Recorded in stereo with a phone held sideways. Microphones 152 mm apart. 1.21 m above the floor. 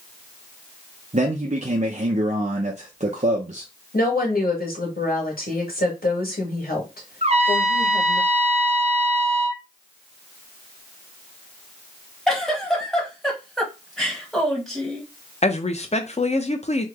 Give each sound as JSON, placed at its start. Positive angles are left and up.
{"t": 1.1, "sound": "a man speaking", "side_deg": -50, "distance_m": 0.5}
{"t": 3.9, "sound": "a woman speaking", "side_deg": 80, "distance_m": 1.5}
{"t": 7.2, "sound": "a trumpet", "side_deg": -40, "distance_m": 0.6}
{"t": 12.3, "sound": "a giggle", "side_deg": 0, "distance_m": 1.0}
{"t": 15.4, "sound": "a woman speaking", "side_deg": 45, "distance_m": 0.6}